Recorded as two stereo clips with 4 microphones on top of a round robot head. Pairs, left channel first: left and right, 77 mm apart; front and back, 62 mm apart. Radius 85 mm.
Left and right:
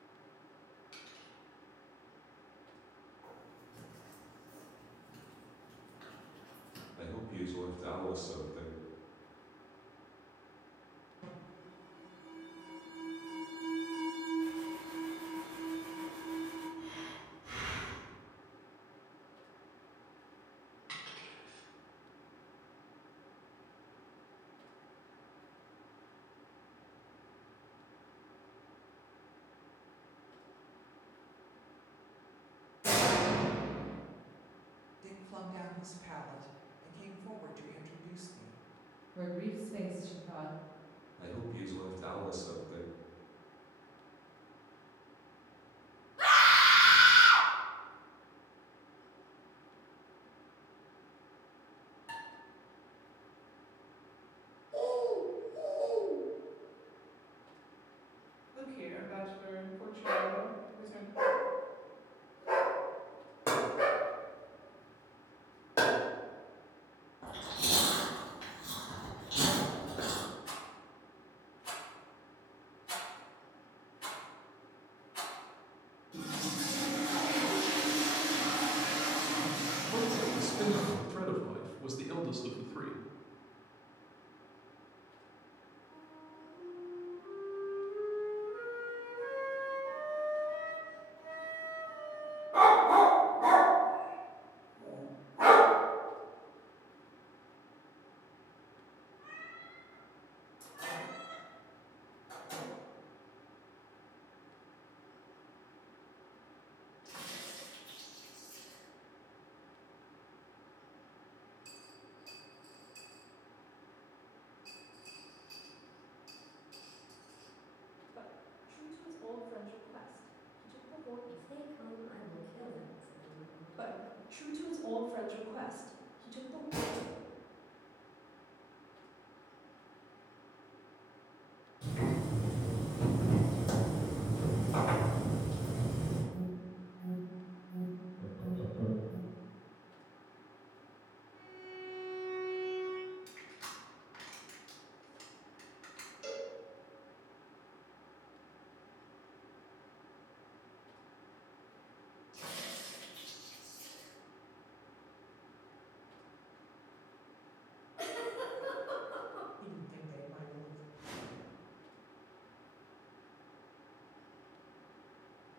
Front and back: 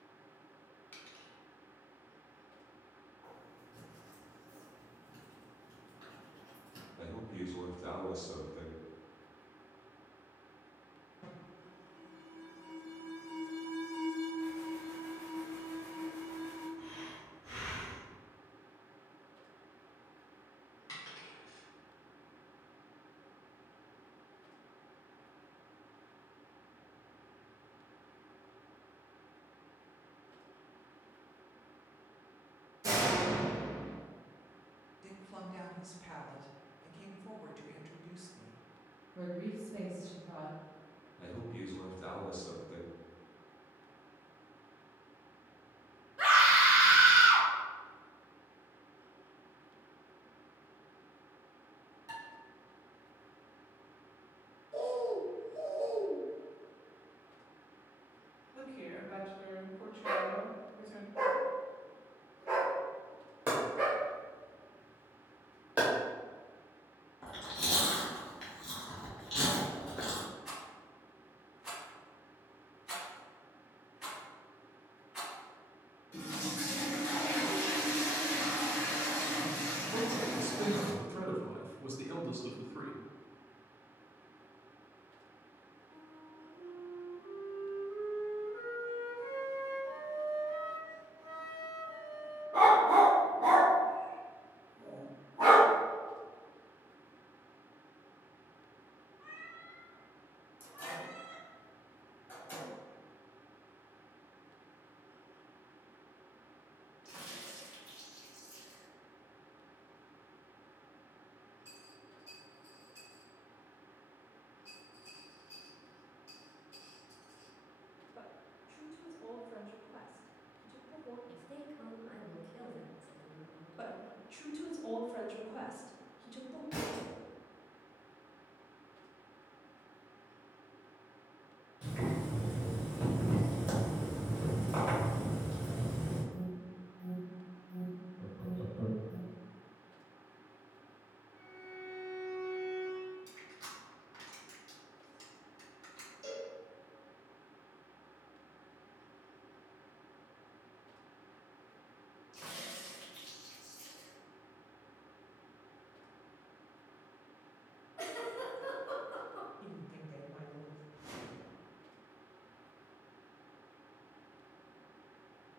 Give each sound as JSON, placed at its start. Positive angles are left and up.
{"t": 0.9, "sound": "a dropped coin", "azimuth_deg": 60, "distance_m": 0.7}
{"t": 3.2, "sound": "writing", "azimuth_deg": -165, "distance_m": 1.6}
{"t": 7.0, "sound": "a man speaking", "azimuth_deg": -155, "distance_m": 1.3}
{"t": 11.2, "sound": "an alarm", "azimuth_deg": -65, "distance_m": 0.5}
{"t": 16.8, "sound": "breathing", "azimuth_deg": -125, "distance_m": 1.0}
{"t": 20.9, "sound": "a dropped coin", "azimuth_deg": -10, "distance_m": 0.6}
{"t": 32.8, "sound": "a door slam", "azimuth_deg": 150, "distance_m": 0.7}
{"t": 35.0, "sound": "a woman speaking", "azimuth_deg": -95, "distance_m": 0.7}
{"t": 39.1, "sound": "a woman speaking", "azimuth_deg": -155, "distance_m": 0.7}
{"t": 41.2, "sound": "a man speaking", "azimuth_deg": -60, "distance_m": 0.8}
{"t": 46.2, "sound": "a scream", "azimuth_deg": 110, "distance_m": 2.0}
{"t": 52.1, "sound": "dishes clattering", "azimuth_deg": 150, "distance_m": 1.1}
{"t": 54.7, "sound": "a bird", "azimuth_deg": 110, "distance_m": 1.9}
{"t": 58.5, "sound": "a woman speaking", "azimuth_deg": 115, "distance_m": 1.7}
{"t": 60.0, "sound": "a dog barking", "azimuth_deg": 110, "distance_m": 1.4}
{"t": 63.5, "sound": "chopping", "azimuth_deg": 130, "distance_m": 0.8}
{"t": 67.2, "sound": "chewing", "azimuth_deg": 85, "distance_m": 0.8}
{"t": 70.5, "sound": "a rattle", "azimuth_deg": 100, "distance_m": 1.6}
{"t": 76.1, "sound": "a toilet flushing", "azimuth_deg": 60, "distance_m": 1.3}
{"t": 79.9, "sound": "a man speaking", "azimuth_deg": -165, "distance_m": 0.8}
{"t": 85.9, "sound": "a flute", "azimuth_deg": 155, "distance_m": 1.5}
{"t": 92.5, "sound": "a dog barking", "azimuth_deg": -150, "distance_m": 0.9}
{"t": 99.2, "sound": "a cat meowing", "azimuth_deg": 115, "distance_m": 1.9}
{"t": 100.6, "sound": "a microwave", "azimuth_deg": 65, "distance_m": 1.4}
{"t": 107.0, "sound": "a crack", "azimuth_deg": 110, "distance_m": 1.7}
{"t": 111.7, "sound": "a dropped coin", "azimuth_deg": -125, "distance_m": 1.3}
{"t": 118.2, "sound": "a woman speaking", "azimuth_deg": 135, "distance_m": 1.0}
{"t": 121.3, "sound": "a woman speaking", "azimuth_deg": 95, "distance_m": 0.8}
{"t": 123.8, "sound": "a woman speaking", "azimuth_deg": -90, "distance_m": 0.9}
{"t": 126.7, "sound": "a thud", "azimuth_deg": 100, "distance_m": 0.9}
{"t": 131.8, "sound": "boiling", "azimuth_deg": 110, "distance_m": 1.9}
{"t": 136.3, "sound": "an alarm", "azimuth_deg": 40, "distance_m": 0.6}
{"t": 138.2, "sound": "laughter", "azimuth_deg": 175, "distance_m": 1.5}
{"t": 141.3, "sound": "a violin", "azimuth_deg": -130, "distance_m": 1.0}
{"t": 143.3, "sound": "crushing", "azimuth_deg": 175, "distance_m": 1.4}
{"t": 146.2, "sound": "a cowbell", "azimuth_deg": -170, "distance_m": 1.1}
{"t": 152.3, "sound": "a crack", "azimuth_deg": 100, "distance_m": 1.0}
{"t": 158.0, "sound": "a giggle", "azimuth_deg": 40, "distance_m": 1.3}
{"t": 159.6, "sound": "a woman speaking", "azimuth_deg": -65, "distance_m": 0.8}
{"t": 160.9, "sound": "a whoosh", "azimuth_deg": 180, "distance_m": 1.3}